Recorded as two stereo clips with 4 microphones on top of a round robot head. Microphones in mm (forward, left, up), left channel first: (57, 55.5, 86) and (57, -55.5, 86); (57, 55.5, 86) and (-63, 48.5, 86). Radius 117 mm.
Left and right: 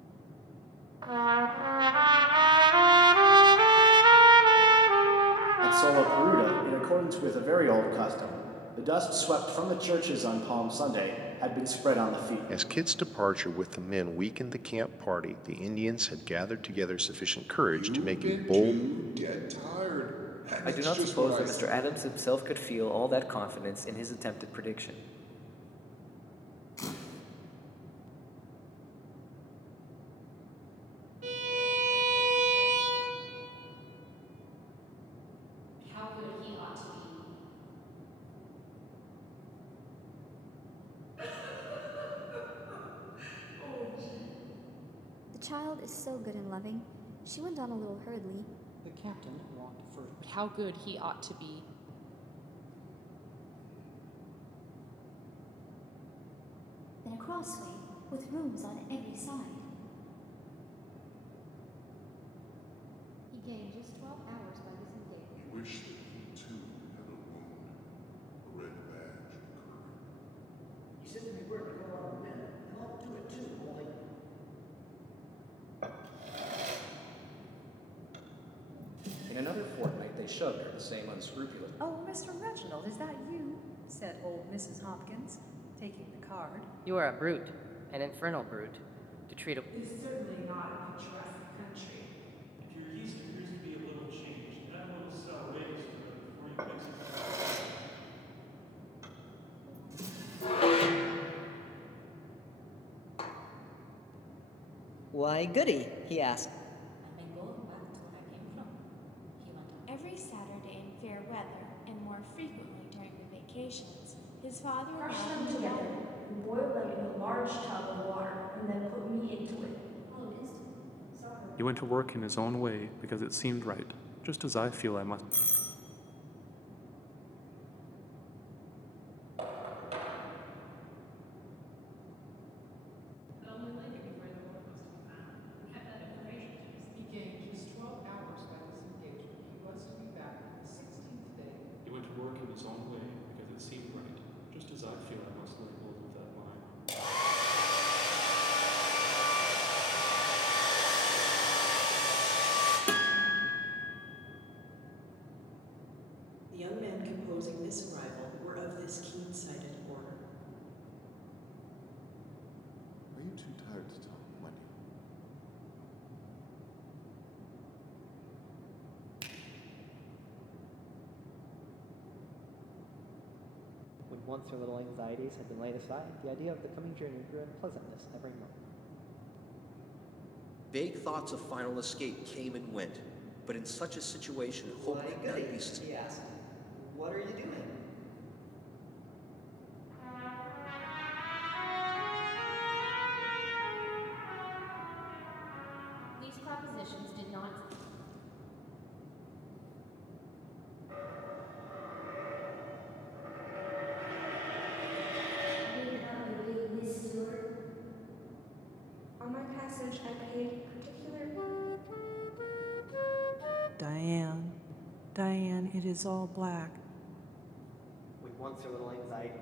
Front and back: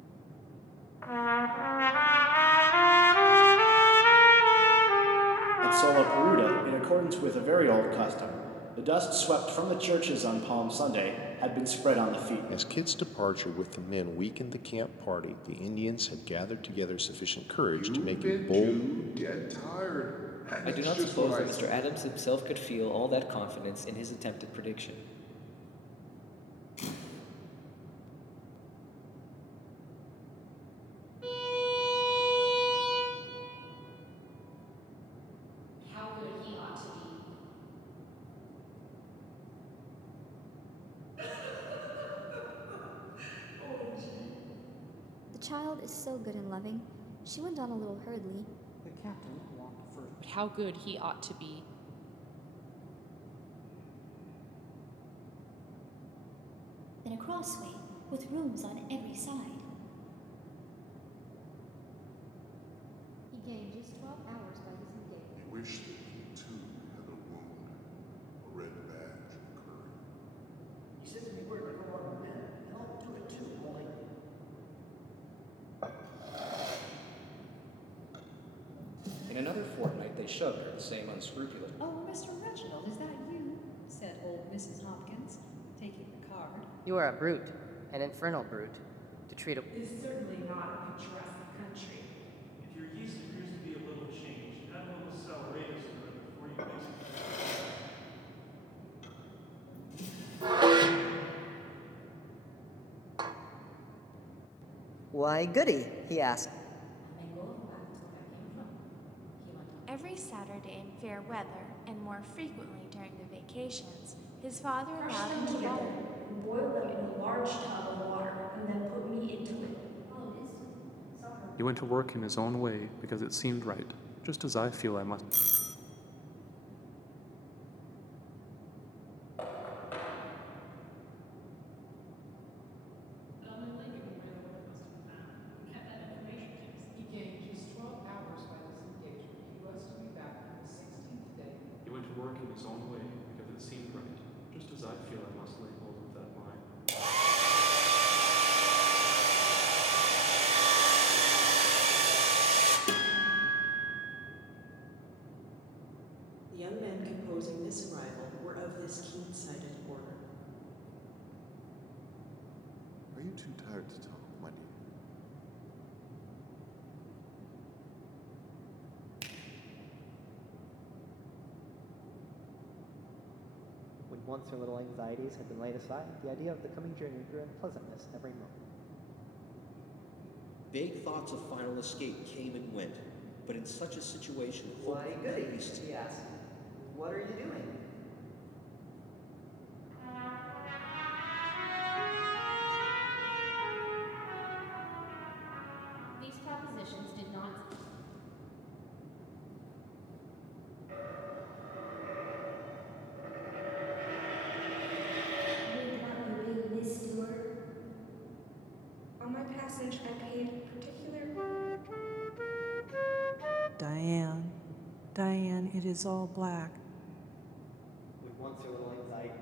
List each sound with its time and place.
1.0 s a trumpet: 60° right, 1.2 m
5.6 s a man speaking: 145° right, 1.7 m
12.5 s a man speaking: 10° right, 0.6 m
17.7 s a man speaking: 75° right, 1.9 m
20.6 s a man speaking: 20° left, 1.2 m
26.8 s a camera shutter: 30° left, 1.7 m
31.2 s a violin: 95° right, 1.2 m
35.8 s a woman speaking: 120° right, 6.5 m
41.2 s a giggle: 175° right, 10 m
45.3 s a woman speaking: 135° right, 0.7 m
48.8 s a man speaking: 65° right, 1.0 m
50.2 s a woman speaking: 140° right, 0.6 m
57.0 s a woman speaking: 160° left, 1.8 m
63.3 s a woman speaking: 130° right, 1.3 m
65.4 s a man speaking: 125° left, 3.5 m
71.0 s a man speaking: 135° left, 7.5 m
75.8 s a drawer: 110° right, 0.9 m
79.3 s a man speaking: 140° right, 1.5 m
81.8 s a woman speaking: 20° right, 1.9 m
86.9 s a man speaking: 145° right, 0.7 m
89.7 s a woman speaking: 135° right, 8.5 m
92.6 s a man speaking: 85° right, 9 m
96.6 s a drawer: 30° right, 2.5 m
100.4 s dishes clattering: 130° left, 1.1 m
105.1 s a man speaking: 70° left, 0.7 m
107.0 s a woman speaking: 60° right, 5 m
109.9 s a woman speaking: 95° left, 1.8 m
114.9 s a woman speaking: 165° right, 5.5 m
120.1 s a woman speaking: 100° right, 7 m
121.6 s a man speaking: 40° left, 0.7 m
125.3 s a doorbell: 95° left, 0.9 m
129.4 s knocking: 75° right, 5 m
133.4 s a woman speaking: 170° right, 10 m
136.9 s a woman speaking: 120° right, 5 m
141.8 s a man speaking: 80° right, 3.5 m
146.9 s a hair dryer: 150° left, 1.6 m
152.9 s a guitar: 15° left, 1.6 m
156.5 s a woman speaking: 120° right, 2.5 m
163.2 s a man speaking: 130° left, 1.2 m
169.2 s a finger snap: 135° right, 1.9 m
174.1 s a man speaking: 125° right, 0.6 m
180.7 s a man speaking: straight ahead, 1.6 m
184.8 s a man speaking: 100° right, 3 m
189.9 s a trumpet: straight behind, 6 m
196.2 s a woman speaking: 40° left, 4.5 m
197.7 s a pop: 90° right, 2 m
200.9 s a dropped coin: 150° right, 9.5 m
205.6 s a woman speaking: 145° left, 5 m
209.2 s a woman speaking: 160° right, 3.5 m
211.3 s a flute: 85° left, 0.5 m
213.8 s a woman speaking: 135° right, 0.5 m
218.2 s a man speaking: 25° left, 2 m